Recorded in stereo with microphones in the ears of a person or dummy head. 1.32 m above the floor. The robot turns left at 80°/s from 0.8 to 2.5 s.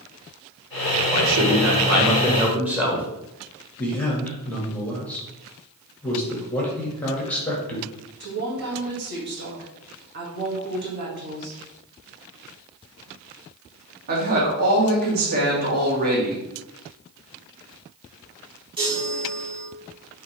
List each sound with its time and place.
1.1 s a man speaking: 50° right, 1.4 m; by 3.1 s 165° right, 1.4 m
3.8 s a man speaking: 15° left (ahead or behind), 1.9 m
8.2 s a woman speaking: 60° right (ahead or behind), 2 m
14.1 s a woman speaking: 50° right (ahead or behind), 2 m
18.8 s a chime: 30° right (ahead or behind), 2 m